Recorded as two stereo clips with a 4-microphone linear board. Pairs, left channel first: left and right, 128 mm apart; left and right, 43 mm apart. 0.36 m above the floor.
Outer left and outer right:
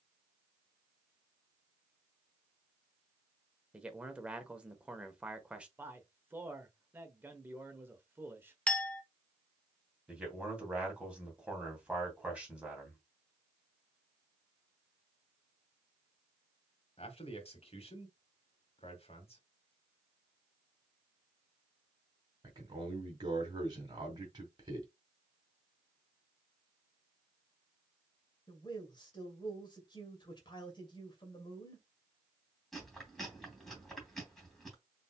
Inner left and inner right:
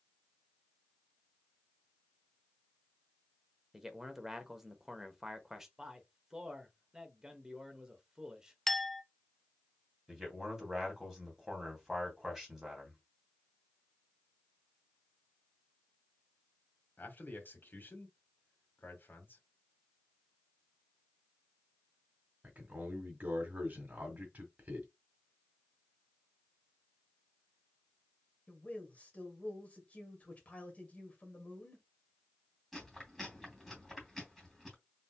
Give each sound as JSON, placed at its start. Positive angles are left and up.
{"t": 3.7, "sound": "a man speaking", "side_deg": -10, "distance_m": 1.0}
{"t": 5.8, "sound": "a man speaking", "side_deg": -15, "distance_m": 0.9}
{"t": 8.7, "sound": "a clink", "side_deg": 10, "distance_m": 0.5}
{"t": 10.1, "sound": "a man speaking", "side_deg": -10, "distance_m": 2.5}
{"t": 17.0, "sound": "a man speaking", "side_deg": 55, "distance_m": 1.9}
{"t": 22.4, "sound": "a man speaking", "side_deg": -35, "distance_m": 1.9}
{"t": 28.5, "sound": "a man speaking", "side_deg": 35, "distance_m": 1.9}
{"t": 32.7, "sound": "chewing", "side_deg": 5, "distance_m": 3.0}